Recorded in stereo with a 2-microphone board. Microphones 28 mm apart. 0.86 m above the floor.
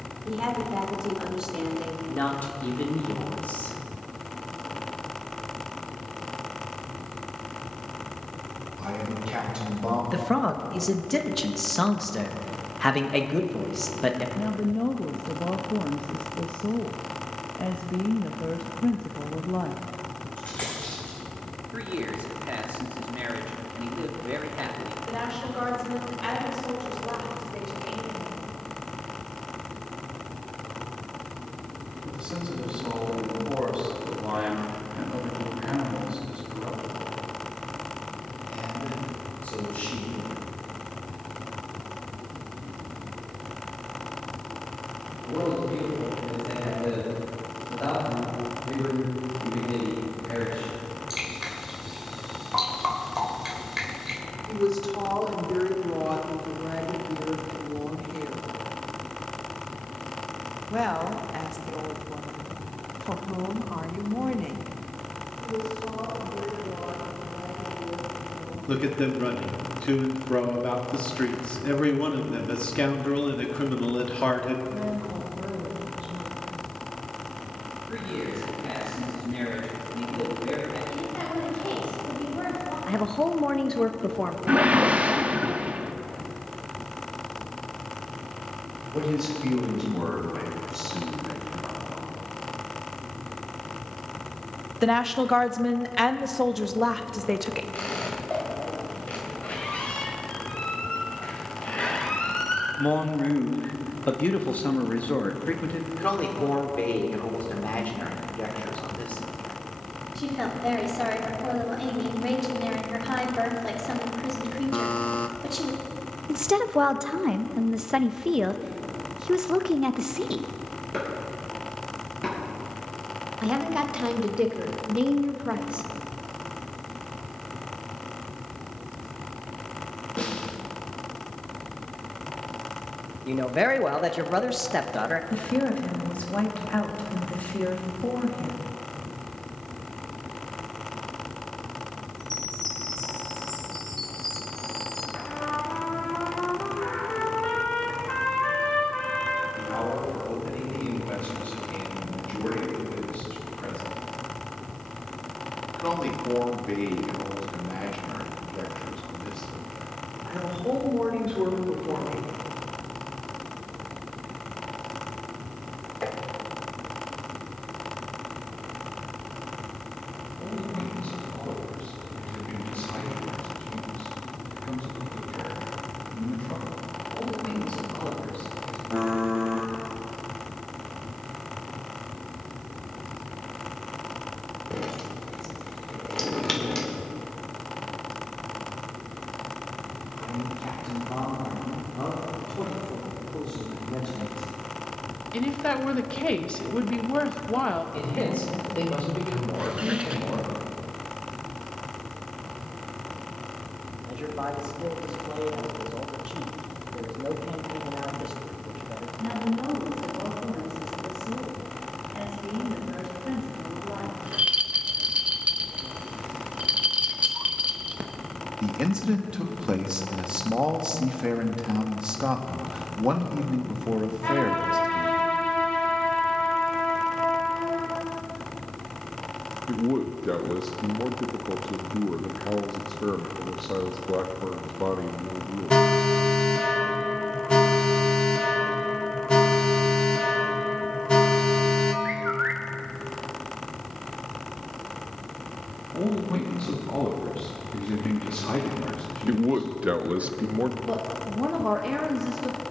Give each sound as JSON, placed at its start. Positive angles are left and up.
{"t": 0.2, "sound": "a woman speaking", "side_deg": -25, "distance_m": 2.5}
{"t": 2.1, "sound": "a woman speaking", "side_deg": 70, "distance_m": 1.9}
{"t": 8.8, "sound": "a man speaking", "side_deg": -35, "distance_m": 5.0}
{"t": 10.1, "sound": "a man speaking", "side_deg": 5, "distance_m": 1.0}
{"t": 14.3, "sound": "a woman speaking", "side_deg": 50, "distance_m": 0.6}
{"t": 20.4, "sound": "a dropped coin", "side_deg": 65, "distance_m": 7.0}
{"t": 21.7, "sound": "a man speaking", "side_deg": -70, "distance_m": 1.7}
{"t": 25.1, "sound": "a woman speaking", "side_deg": -15, "distance_m": 4.5}
{"t": 32.0, "sound": "a man speaking", "side_deg": -35, "distance_m": 5.0}
{"t": 38.5, "sound": "a man speaking", "side_deg": 80, "distance_m": 6.5}
{"t": 45.2, "sound": "a man speaking", "side_deg": 80, "distance_m": 6.0}
{"t": 51.1, "sound": "dripping", "side_deg": -10, "distance_m": 2.5}
{"t": 54.5, "sound": "a woman speaking", "side_deg": 5, "distance_m": 2.0}
{"t": 60.7, "sound": "a woman speaking", "side_deg": 5, "distance_m": 1.0}
{"t": 65.4, "sound": "a woman speaking", "side_deg": 45, "distance_m": 4.0}
{"t": 68.7, "sound": "a man speaking", "side_deg": 40, "distance_m": 1.4}
{"t": 74.7, "sound": "a woman speaking", "side_deg": -60, "distance_m": 3.0}
{"t": 77.9, "sound": "a man speaking", "side_deg": 25, "distance_m": 5.0}
{"t": 80.9, "sound": "a woman speaking", "side_deg": 80, "distance_m": 5.5}
{"t": 82.9, "sound": "a woman speaking", "side_deg": 20, "distance_m": 0.8}
{"t": 84.5, "sound": "a whoosh", "side_deg": -55, "distance_m": 0.6}
{"t": 88.9, "sound": "a man speaking", "side_deg": -20, "distance_m": 4.5}
{"t": 94.8, "sound": "a woman speaking", "side_deg": -10, "distance_m": 0.7}
{"t": 97.7, "sound": "a squeak", "side_deg": 55, "distance_m": 3.0}
{"t": 102.8, "sound": "a man speaking", "side_deg": 60, "distance_m": 1.1}
{"t": 106.0, "sound": "a man speaking", "side_deg": 60, "distance_m": 1.9}
{"t": 110.2, "sound": "a woman speaking", "side_deg": 0, "distance_m": 2.0}
{"t": 114.7, "sound": "a buzzer", "side_deg": 45, "distance_m": 0.5}
{"t": 116.3, "sound": "a woman speaking", "side_deg": -20, "distance_m": 0.6}
{"t": 120.9, "sound": "chopping", "side_deg": 20, "distance_m": 4.5}
{"t": 123.4, "sound": "a woman speaking", "side_deg": -35, "distance_m": 1.1}
{"t": 130.2, "sound": "a snare drum", "side_deg": 45, "distance_m": 1.7}
{"t": 133.3, "sound": "a man speaking", "side_deg": -5, "distance_m": 0.7}
{"t": 135.3, "sound": "a woman speaking", "side_deg": 60, "distance_m": 1.5}
{"t": 142.2, "sound": "a chime", "side_deg": 25, "distance_m": 3.5}
{"t": 145.2, "sound": "a trumpet", "side_deg": 55, "distance_m": 2.5}
{"t": 149.6, "sound": "a man speaking", "side_deg": 75, "distance_m": 6.5}
{"t": 155.8, "sound": "a man speaking", "side_deg": 25, "distance_m": 1.7}
{"t": 160.2, "sound": "a woman speaking", "side_deg": -30, "distance_m": 2.5}
{"t": 166.0, "sound": "tapping", "side_deg": 25, "distance_m": 1.2}
{"t": 170.4, "sound": "a man speaking", "side_deg": 65, "distance_m": 6.0}
{"t": 177.1, "sound": "a man speaking", "side_deg": 60, "distance_m": 4.5}
{"t": 178.9, "sound": "typing on a keyboard", "side_deg": -60, "distance_m": 4.0}
{"t": 184.7, "sound": "dripping", "side_deg": 15, "distance_m": 2.0}
{"t": 190.2, "sound": "a man speaking", "side_deg": 45, "distance_m": 2.5}
{"t": 195.3, "sound": "a woman speaking", "side_deg": 35, "distance_m": 0.8}
{"t": 197.9, "sound": "a man speaking", "side_deg": 65, "distance_m": 3.0}
{"t": 199.5, "sound": "a squeak", "side_deg": -40, "distance_m": 1.3}
{"t": 204.1, "sound": "a man speaking", "side_deg": -35, "distance_m": 1.6}
{"t": 209.2, "sound": "a woman speaking", "side_deg": -20, "distance_m": 3.5}
{"t": 214.2, "sound": "a rattle", "side_deg": -45, "distance_m": 0.8}
{"t": 218.6, "sound": "a man speaking", "side_deg": -30, "distance_m": 1.3}
{"t": 224.2, "sound": "a trumpet", "side_deg": 75, "distance_m": 5.5}
{"t": 229.7, "sound": "a man speaking", "side_deg": 5, "distance_m": 0.6}
{"t": 235.7, "sound": "an alarm", "side_deg": 30, "distance_m": 1.5}
{"t": 242.0, "sound": "a bird", "side_deg": -50, "distance_m": 1.3}
{"t": 245.9, "sound": "a man speaking", "side_deg": 50, "distance_m": 1.3}
{"t": 249.3, "sound": "a man speaking", "side_deg": -50, "distance_m": 0.7}
{"t": 250.9, "sound": "a woman speaking", "side_deg": -10, "distance_m": 1.0}